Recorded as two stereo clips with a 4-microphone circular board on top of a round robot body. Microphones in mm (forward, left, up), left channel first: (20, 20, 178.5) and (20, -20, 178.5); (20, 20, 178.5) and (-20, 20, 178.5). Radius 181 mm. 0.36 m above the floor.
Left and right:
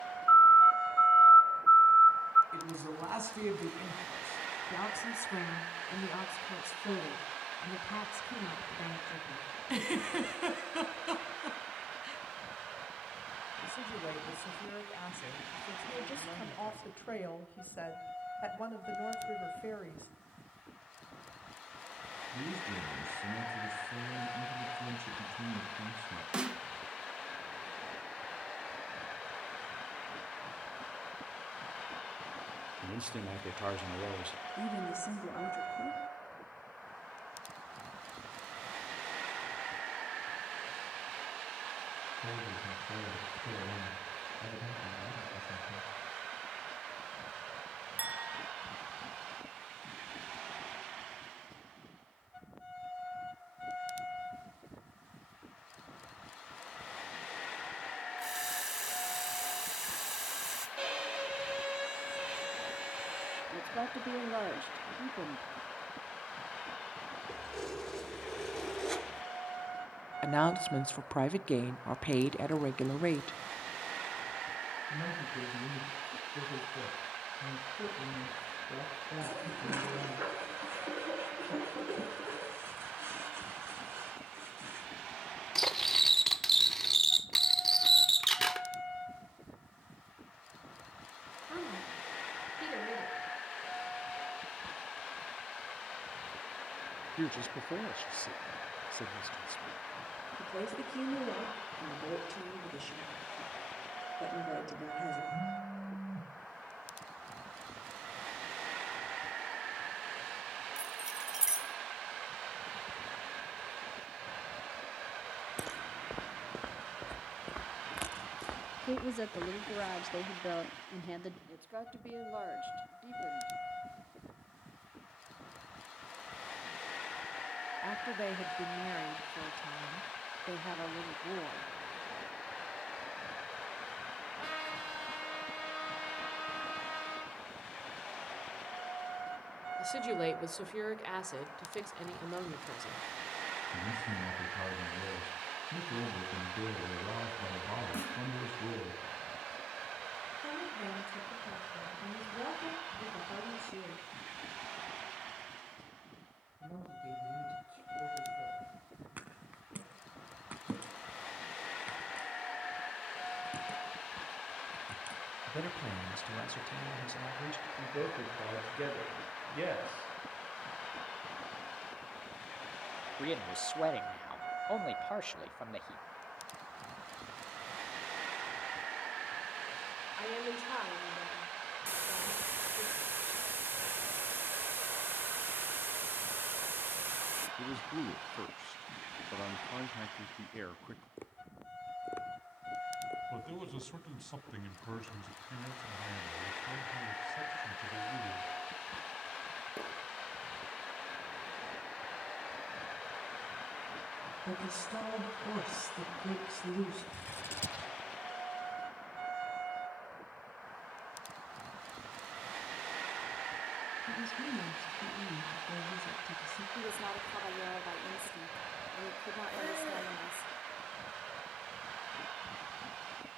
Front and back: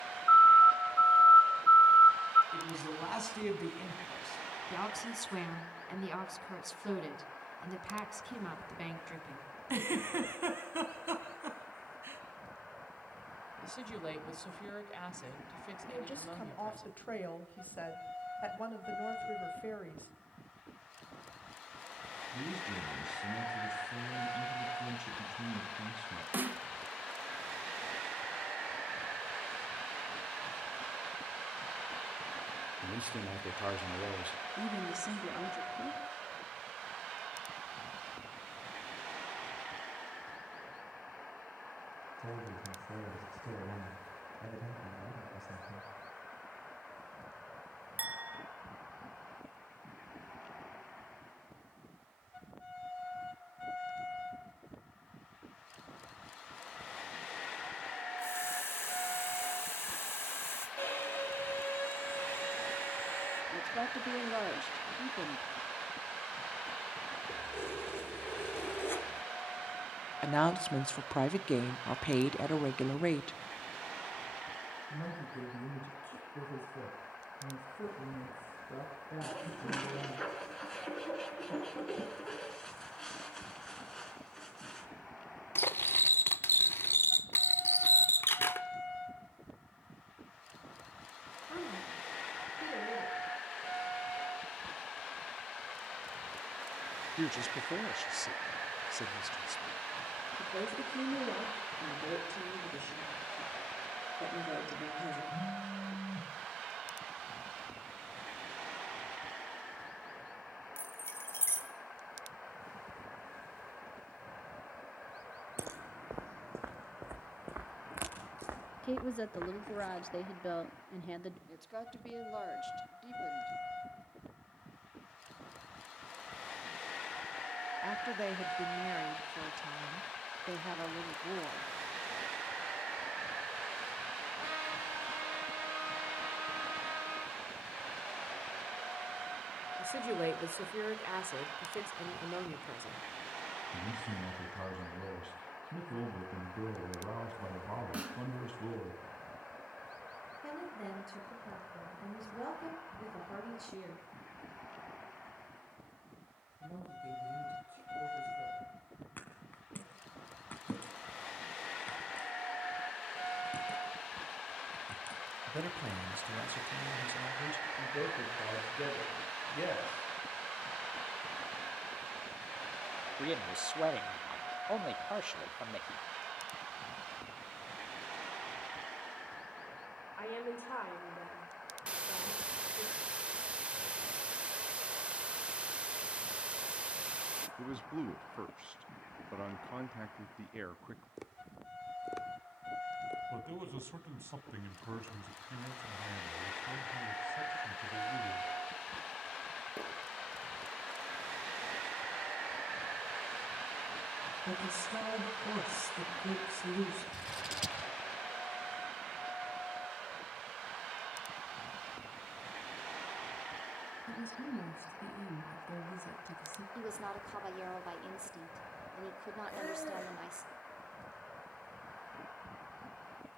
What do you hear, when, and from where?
0.3 s a siren: 60° left, 2 m; by 2.4 s 25° left, 2.5 m
2.5 s a man speaking: 75° right, 5.5 m
4.7 s a woman speaking: 90° left, 5 m
9.7 s a giggle: 160° right, 2.5 m
13.6 s a woman speaking: 75° left, 3.5 m
15.9 s a woman speaking: 50° left, 3 m
22.3 s a man speaking: 105° right, 4.5 m
26.3 s a snare drum: 150° right, 0.9 m
32.8 s a man speaking: 135° right, 2 m
34.6 s a woman speaking: 105° left, 8 m
42.2 s a man speaking: 90° right, 5 m
48.0 s a clink: 130° right, 1.5 m
58.2 s a running tap: 10° right, 3 m
60.8 s a violin: 20° right, 4 m
63.5 s a woman speaking: 110° right, 1.3 m
67.3 s keys jangling: 15° left, 1.4 m
70.2 s a woman speaking: 55° left, 1.0 m
74.9 s a woman speaking: 30° right, 6 m
79.2 s dishes clattering: 75° right, 4 m
85.5 s cutlery clinking: 10° left, 0.8 m
91.5 s a woman speaking: 5° right, 8.5 m
97.2 s a man speaking: 105° left, 1.0 m
100.4 s a woman speaking: 175° right, 9.5 m
105.3 s a phone buzzing: 90° right, 10 m
110.8 s keys jangling: 10° right, 3.5 m
115.6 s footsteps: 175° right, 0.7 m; by 119.8 s 170° right, 5.5 m
118.8 s a woman speaking: 30° left, 0.9 m
121.5 s a woman speaking: 80° right, 1.8 m
127.8 s a woman speaking: 120° left, 0.9 m
134.4 s a trumpet: 175° right, 9.5 m
139.8 s a woman speaking: 170° left, 1.9 m
143.7 s a man speaking: 110° right, 4 m
147.9 s a snare drum: 125° left, 3 m
150.4 s a woman speaking: 85° right, 8.5 m
156.6 s a woman speaking: 140° right, 8 m
159.2 s a thud: 40° right, 2.5 m
165.5 s a man speaking: 145° left, 2.5 m
167.8 s a man speaking: 40° right, 7.5 m
173.2 s a man speaking: 140° left, 0.9 m
180.2 s a woman speaking: 10° right, 2.5 m
181.9 s a hiss: 115° right, 0.8 m
187.6 s a man speaking: 170° left, 0.8 m
191.2 s tapping: 90° left, 0.9 m
193.3 s a man speaking: 170° left, 3 m
199.8 s a pop: 130° right, 9.5 m
204.4 s a woman speaking: 160° left, 6.5 m
207.1 s scissors: 110° left, 6.5 m
214.1 s a woman speaking: 25° left, 4 m
216.8 s a woman speaking: 115° right, 1.8 m
219.4 s a squeak: 45° right, 6.5 m